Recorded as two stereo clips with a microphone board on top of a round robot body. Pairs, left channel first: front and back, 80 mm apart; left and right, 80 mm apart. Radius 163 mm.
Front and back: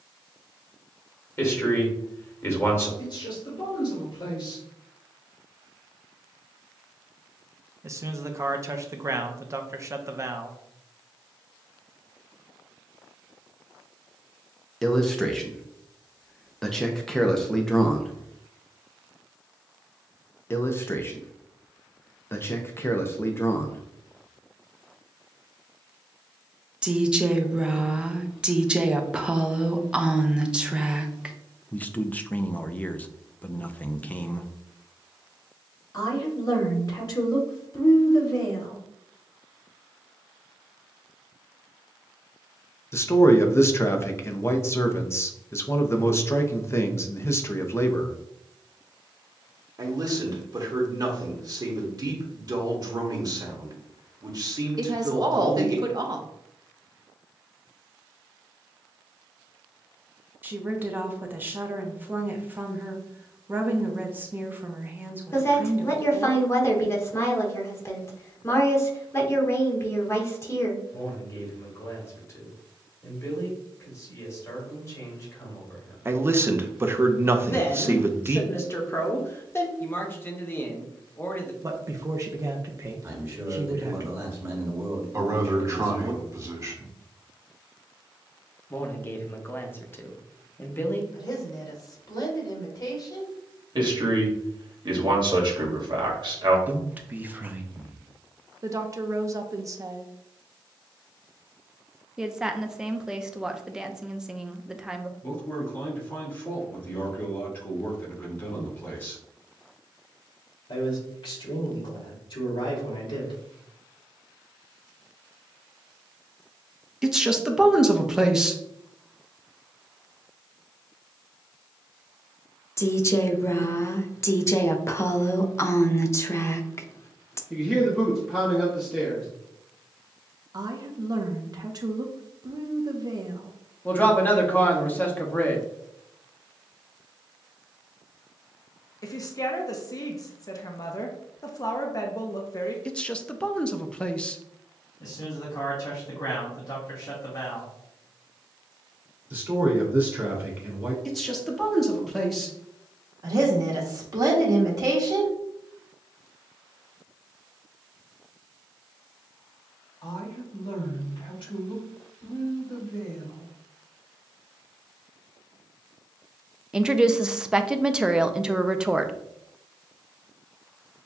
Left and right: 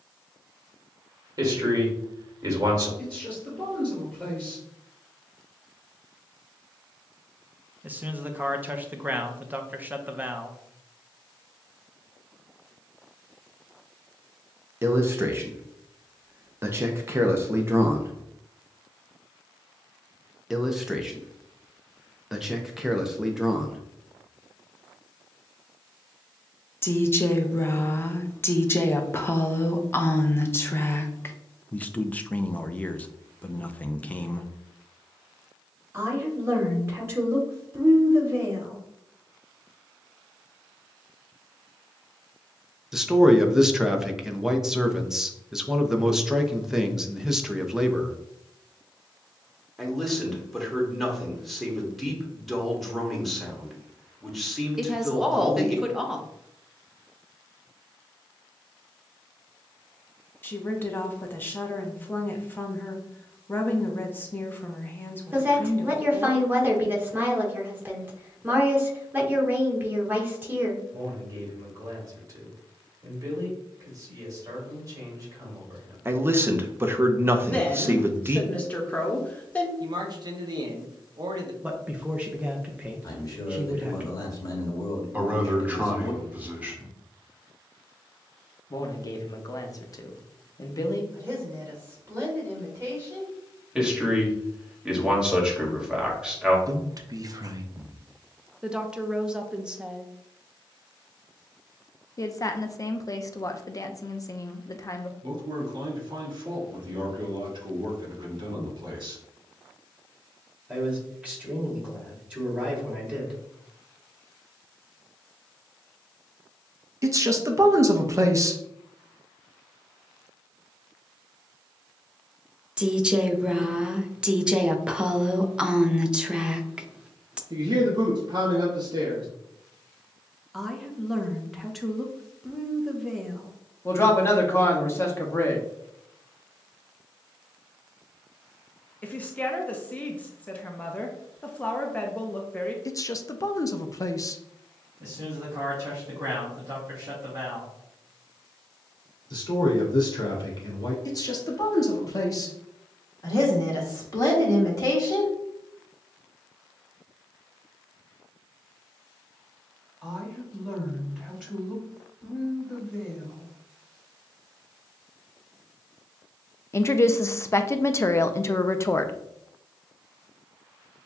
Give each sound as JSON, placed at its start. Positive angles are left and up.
{"t": 1.4, "sound": "a man speaking", "azimuth_deg": -60, "distance_m": 2.0}
{"t": 3.0, "sound": "a man speaking", "azimuth_deg": -5, "distance_m": 2.0}
{"t": 7.8, "sound": "a man speaking", "azimuth_deg": -150, "distance_m": 0.8}
{"t": 14.8, "sound": "a man speaking", "azimuth_deg": -80, "distance_m": 0.7}
{"t": 20.5, "sound": "a man speaking", "azimuth_deg": -10, "distance_m": 0.7}
{"t": 26.8, "sound": "a woman speaking", "azimuth_deg": 115, "distance_m": 0.8}
{"t": 31.7, "sound": "a man speaking", "azimuth_deg": 45, "distance_m": 0.6}
{"t": 35.9, "sound": "a woman speaking", "azimuth_deg": -35, "distance_m": 2.0}
{"t": 42.9, "sound": "a man speaking", "azimuth_deg": -10, "distance_m": 0.8}
{"t": 49.8, "sound": "a man speaking", "azimuth_deg": 180, "distance_m": 1.6}
{"t": 54.8, "sound": "a woman speaking", "azimuth_deg": -170, "distance_m": 1.0}
{"t": 60.4, "sound": "a woman speaking", "azimuth_deg": 135, "distance_m": 1.0}
{"t": 65.3, "sound": "a woman speaking", "azimuth_deg": -35, "distance_m": 1.5}
{"t": 70.9, "sound": "a man speaking", "azimuth_deg": -50, "distance_m": 2.5}
{"t": 76.0, "sound": "a man speaking", "azimuth_deg": -135, "distance_m": 0.8}
{"t": 77.4, "sound": "a woman speaking", "azimuth_deg": 30, "distance_m": 1.4}
{"t": 79.8, "sound": "a man speaking", "azimuth_deg": -60, "distance_m": 1.1}
{"t": 81.6, "sound": "a man speaking", "azimuth_deg": -155, "distance_m": 0.8}
{"t": 83.0, "sound": "a man speaking", "azimuth_deg": 130, "distance_m": 2.0}
{"t": 85.1, "sound": "a man speaking", "azimuth_deg": -150, "distance_m": 1.5}
{"t": 88.7, "sound": "a man speaking", "azimuth_deg": 60, "distance_m": 1.0}
{"t": 91.1, "sound": "a woman speaking", "azimuth_deg": -35, "distance_m": 2.0}
{"t": 93.8, "sound": "a man speaking", "azimuth_deg": -170, "distance_m": 1.6}
{"t": 96.7, "sound": "a man speaking", "azimuth_deg": -115, "distance_m": 0.8}
{"t": 98.6, "sound": "a woman speaking", "azimuth_deg": -165, "distance_m": 0.8}
{"t": 102.2, "sound": "a woman speaking", "azimuth_deg": 100, "distance_m": 0.7}
{"t": 105.2, "sound": "a man speaking", "azimuth_deg": -65, "distance_m": 2.5}
{"t": 110.7, "sound": "a man speaking", "azimuth_deg": -15, "distance_m": 2.5}
{"t": 117.0, "sound": "a man speaking", "azimuth_deg": -100, "distance_m": 0.9}
{"t": 122.8, "sound": "a woman speaking", "azimuth_deg": -20, "distance_m": 0.8}
{"t": 127.5, "sound": "a man speaking", "azimuth_deg": -85, "distance_m": 1.1}
{"t": 130.5, "sound": "a woman speaking", "azimuth_deg": 180, "distance_m": 0.9}
{"t": 133.8, "sound": "a man speaking", "azimuth_deg": 55, "distance_m": 1.1}
{"t": 139.0, "sound": "a woman speaking", "azimuth_deg": 25, "distance_m": 0.8}
{"t": 142.8, "sound": "a man speaking", "azimuth_deg": 70, "distance_m": 0.6}
{"t": 145.0, "sound": "a man speaking", "azimuth_deg": -40, "distance_m": 1.6}
{"t": 149.3, "sound": "a man speaking", "azimuth_deg": 115, "distance_m": 2.0}
{"t": 151.1, "sound": "a man speaking", "azimuth_deg": 90, "distance_m": 1.2}
{"t": 153.2, "sound": "a woman speaking", "azimuth_deg": 135, "distance_m": 1.7}
{"t": 160.0, "sound": "a woman speaking", "azimuth_deg": -10, "distance_m": 2.5}
{"t": 166.7, "sound": "a woman speaking", "azimuth_deg": 105, "distance_m": 0.6}